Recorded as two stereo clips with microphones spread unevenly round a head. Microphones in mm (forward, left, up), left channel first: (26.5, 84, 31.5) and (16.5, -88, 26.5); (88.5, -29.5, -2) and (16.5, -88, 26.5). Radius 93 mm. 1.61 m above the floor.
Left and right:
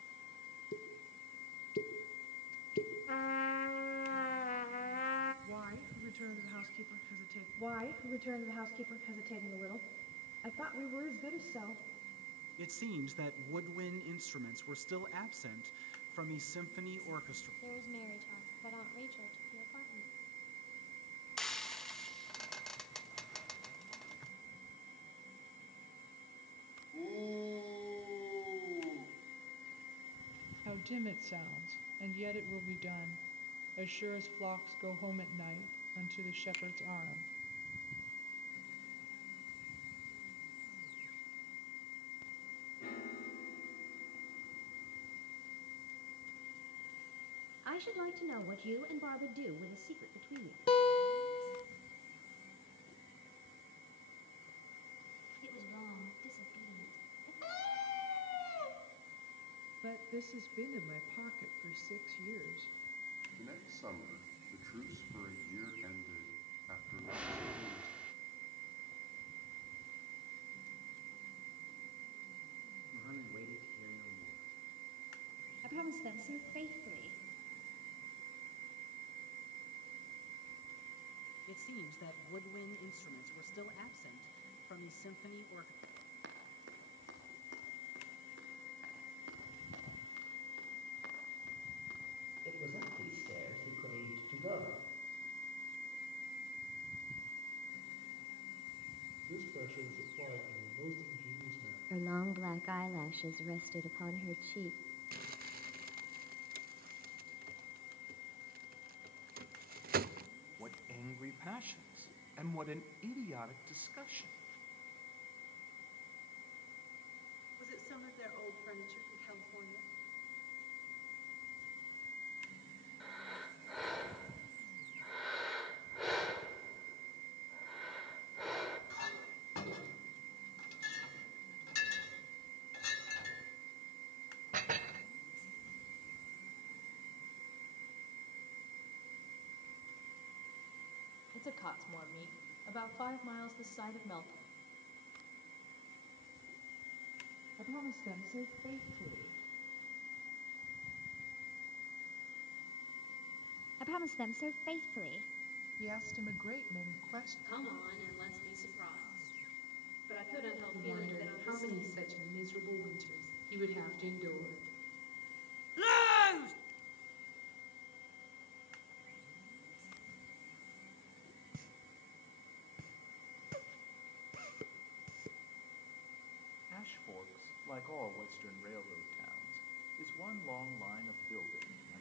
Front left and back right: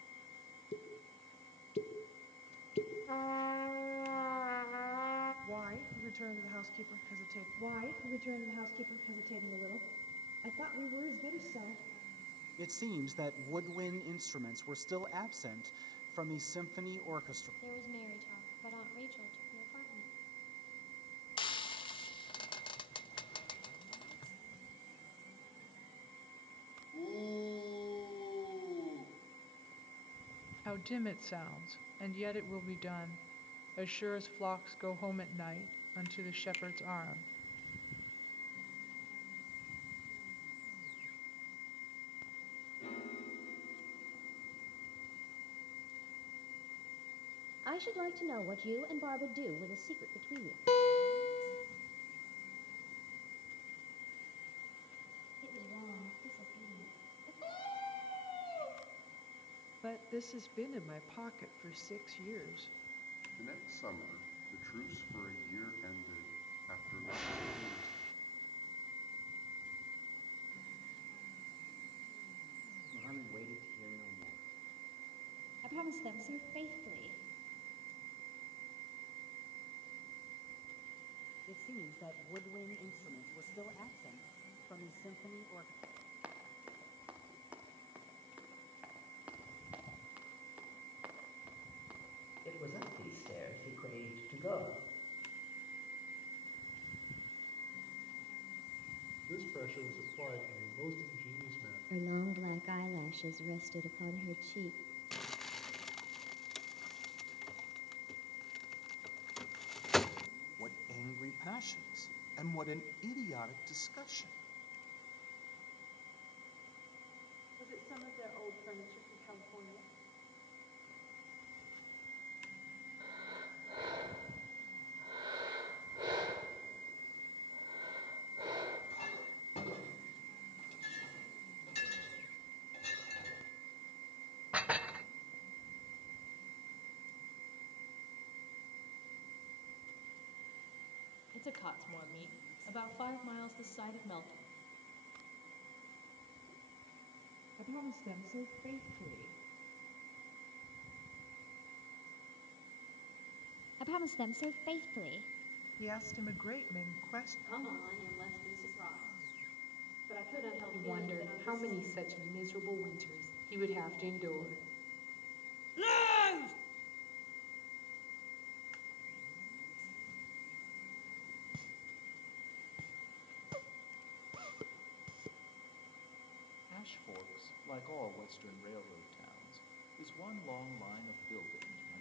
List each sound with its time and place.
0.7 s a pop: 45° left, 2 m
3.1 s a trumpet: 110° left, 1.1 m
5.4 s a woman speaking: 90° right, 2.5 m
7.6 s a woman speaking: 175° left, 3 m
12.6 s a man speaking: 90° right, 1.0 m
17.6 s a woman speaking: 30° left, 2.5 m
21.4 s frying: straight ahead, 1.2 m
26.9 s a shout: 5° left, 5.5 m
30.6 s a woman speaking: 40° right, 1.2 m
36.5 s a finger snap: 25° left, 2.5 m
42.8 s a piano: 45° left, 2 m
47.6 s a woman speaking: 95° right, 1.2 m
50.7 s a guitar: 25° left, 1.1 m
55.4 s a woman speaking: 100° left, 8 m
57.4 s a scream: 100° left, 4 m
59.8 s a woman speaking: 60° right, 1.6 m
63.4 s a man speaking: 20° right, 4 m
66.9 s a whoosh: 175° right, 1.2 m
72.9 s a man speaking: 95° right, 3.5 m
75.6 s a woman speaking: 145° right, 3.5 m
81.5 s a man speaking: 120° left, 1.5 m
85.8 s running footsteps: 70° right, 4.5 m
92.5 s a man speaking: 30° right, 6.5 m
99.2 s a man speaking: 40° right, 5 m
101.9 s a woman speaking: 175° right, 1.2 m
105.1 s crumpling: 55° right, 0.6 m
110.6 s a man speaking: 10° right, 1.7 m
117.6 s a woman speaking: 120° left, 4 m
123.0 s breathing: 175° left, 2 m
128.9 s a clink: 90° left, 8.5 m
134.5 s dishes clattering: 105° right, 0.8 m
141.3 s a woman speaking: 20° left, 3 m
147.6 s a woman speaking: 160° right, 2.5 m
153.8 s a woman speaking: 5° left, 0.5 m
155.8 s a woman speaking: 25° right, 1.7 m
157.4 s a woman speaking: 130° left, 5 m
160.7 s a woman speaking: 75° right, 6 m
165.8 s a shout: 65° left, 1.6 m
171.5 s a pop: 140° right, 0.7 m
176.7 s a man speaking: 10° left, 2.5 m